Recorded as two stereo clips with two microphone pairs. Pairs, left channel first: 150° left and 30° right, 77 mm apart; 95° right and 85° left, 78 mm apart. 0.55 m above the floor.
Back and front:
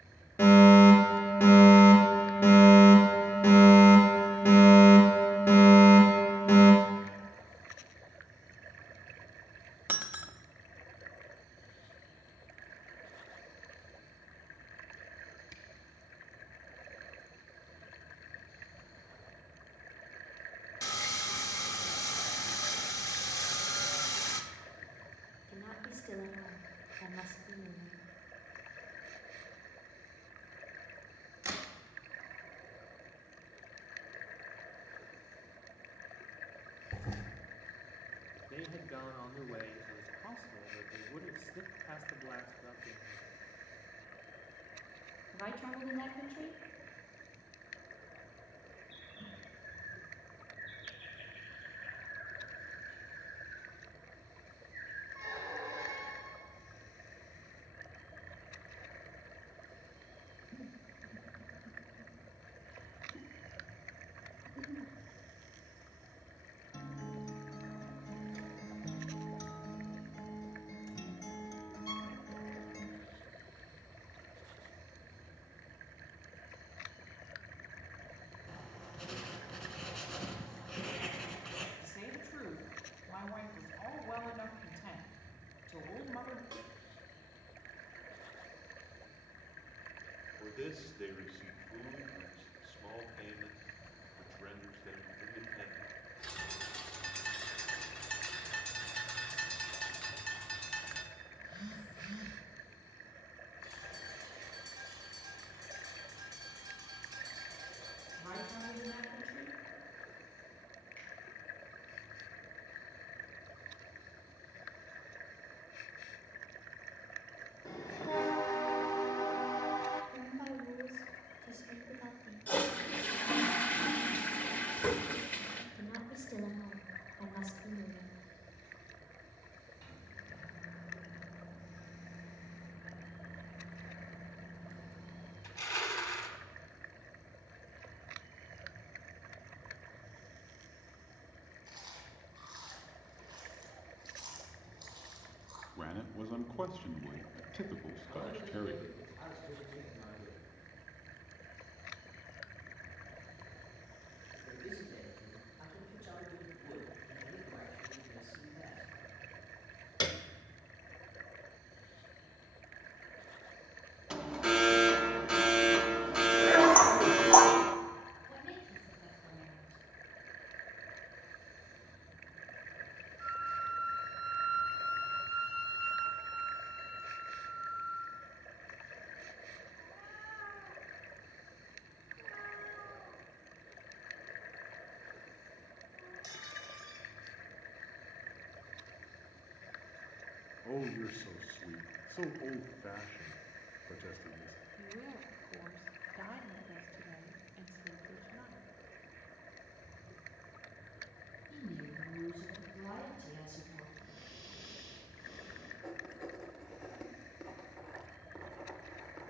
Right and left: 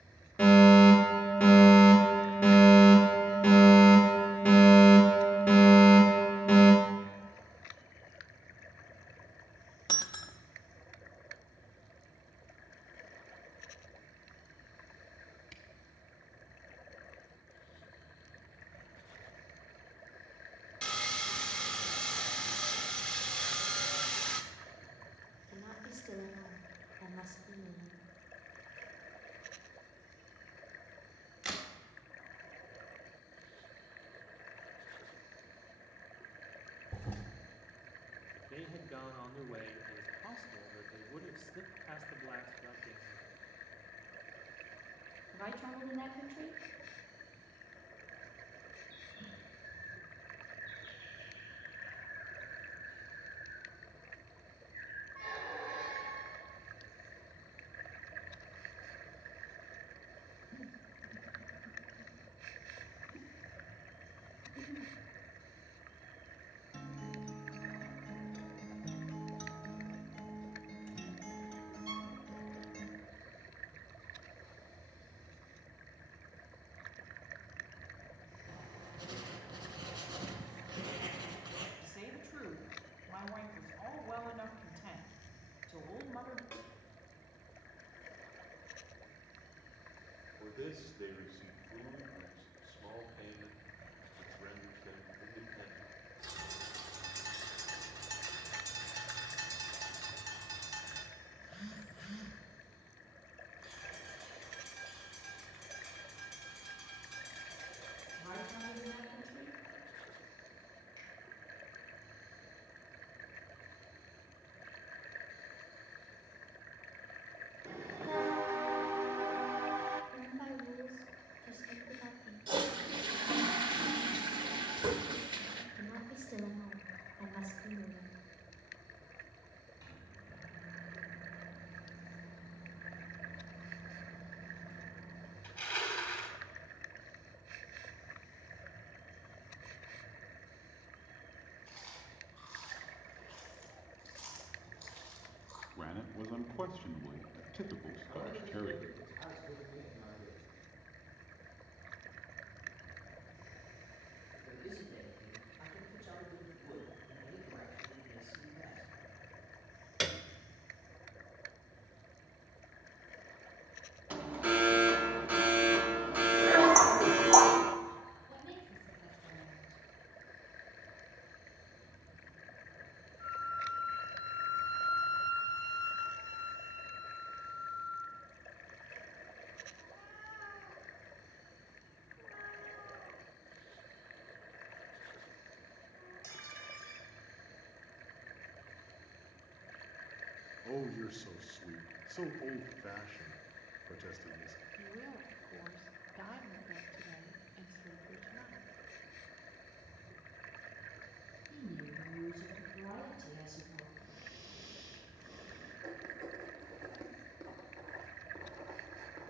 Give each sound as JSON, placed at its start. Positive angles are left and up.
{"t": 0.4, "sound": "a fire alarm", "azimuth_deg": -165, "distance_m": 2.5}
{"t": 9.9, "sound": "breaking glass", "azimuth_deg": -95, "distance_m": 0.6}
{"t": 15.5, "sound": "a camera shutter", "azimuth_deg": 180, "distance_m": 0.9}
{"t": 20.8, "sound": "sawing", "azimuth_deg": -170, "distance_m": 0.7}
{"t": 25.5, "sound": "a woman speaking", "azimuth_deg": 95, "distance_m": 1.4}
{"t": 31.4, "sound": "a crack", "azimuth_deg": 0, "distance_m": 1.3}
{"t": 36.9, "sound": "a toilet flushing", "azimuth_deg": -160, "distance_m": 1.0}
{"t": 38.4, "sound": "a man speaking", "azimuth_deg": -170, "distance_m": 0.8}
{"t": 45.3, "sound": "a woman speaking", "azimuth_deg": 105, "distance_m": 0.8}
{"t": 48.9, "sound": "a bird", "azimuth_deg": 55, "distance_m": 4.5}
{"t": 55.1, "sound": "a squeak", "azimuth_deg": 10, "distance_m": 1.7}
{"t": 60.5, "sound": "a giggle", "azimuth_deg": 100, "distance_m": 3.0}
{"t": 64.5, "sound": "a giggle", "azimuth_deg": -30, "distance_m": 0.5}
{"t": 66.7, "sound": "a guitar", "azimuth_deg": -175, "distance_m": 1.1}
{"t": 71.9, "sound": "a violin", "azimuth_deg": 120, "distance_m": 0.7}
{"t": 78.5, "sound": "writing", "azimuth_deg": 65, "distance_m": 1.5}
{"t": 81.8, "sound": "a woman speaking", "azimuth_deg": 140, "distance_m": 1.4}
{"t": 86.5, "sound": "a snare drum", "azimuth_deg": -35, "distance_m": 1.3}
{"t": 90.4, "sound": "a man speaking", "azimuth_deg": 55, "distance_m": 1.3}
{"t": 96.2, "sound": "a bird", "azimuth_deg": 75, "distance_m": 0.9}
{"t": 101.3, "sound": "a phone buzzing", "azimuth_deg": -10, "distance_m": 2.5}
{"t": 103.6, "sound": "a bird", "azimuth_deg": 0, "distance_m": 2.5}
{"t": 108.2, "sound": "a woman speaking", "azimuth_deg": 40, "distance_m": 4.5}
{"t": 111.0, "sound": "a finger snap", "azimuth_deg": 80, "distance_m": 3.0}
{"t": 117.7, "sound": "a bell", "azimuth_deg": 130, "distance_m": 0.6}
{"t": 120.1, "sound": "a woman speaking", "azimuth_deg": 20, "distance_m": 1.6}
{"t": 122.5, "sound": "a toilet flushing", "azimuth_deg": 80, "distance_m": 0.6}
{"t": 125.8, "sound": "a woman speaking", "azimuth_deg": 150, "distance_m": 1.9}
{"t": 129.8, "sound": "a microwave", "azimuth_deg": 110, "distance_m": 3.0}
{"t": 135.4, "sound": "crushing", "azimuth_deg": -165, "distance_m": 1.1}
{"t": 141.7, "sound": "chewing", "azimuth_deg": -20, "distance_m": 2.5}
{"t": 145.8, "sound": "a man speaking", "azimuth_deg": -145, "distance_m": 0.7}
{"t": 148.1, "sound": "a man speaking", "azimuth_deg": 60, "distance_m": 5.0}
{"t": 154.3, "sound": "a man speaking", "azimuth_deg": 30, "distance_m": 4.0}
{"t": 160.0, "sound": "a piano", "azimuth_deg": 175, "distance_m": 0.6}
{"t": 164.1, "sound": "an alarm", "azimuth_deg": 40, "distance_m": 0.6}
{"t": 166.8, "sound": "knocking", "azimuth_deg": 95, "distance_m": 1.0}
{"t": 168.3, "sound": "a woman speaking", "azimuth_deg": 85, "distance_m": 4.0}
{"t": 173.2, "sound": "a flute", "azimuth_deg": 50, "distance_m": 4.0}
{"t": 179.8, "sound": "a cat meowing", "azimuth_deg": 70, "distance_m": 4.5}
{"t": 186.2, "sound": "dishes clattering", "azimuth_deg": -45, "distance_m": 1.2}
{"t": 190.7, "sound": "a man speaking", "azimuth_deg": 170, "distance_m": 0.7}
{"t": 194.8, "sound": "a woman speaking", "azimuth_deg": 20, "distance_m": 0.8}
{"t": 201.5, "sound": "a woman speaking", "azimuth_deg": 85, "distance_m": 4.0}
{"t": 204.0, "sound": "breathing", "azimuth_deg": 120, "distance_m": 3.0}
{"t": 205.8, "sound": "writing", "azimuth_deg": 55, "distance_m": 1.1}